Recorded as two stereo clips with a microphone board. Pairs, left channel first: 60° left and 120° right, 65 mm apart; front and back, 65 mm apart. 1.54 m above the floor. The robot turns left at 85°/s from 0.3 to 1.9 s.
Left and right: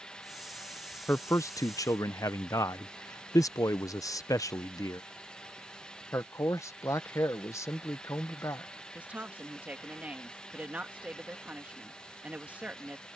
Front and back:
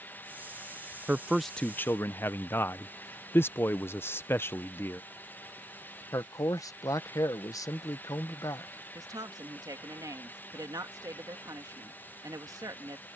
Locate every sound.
1.1 s a man speaking: 115° left; by 5.0 s 45° left
6.1 s a man speaking: 20° left
8.9 s a woman speaking: 170° left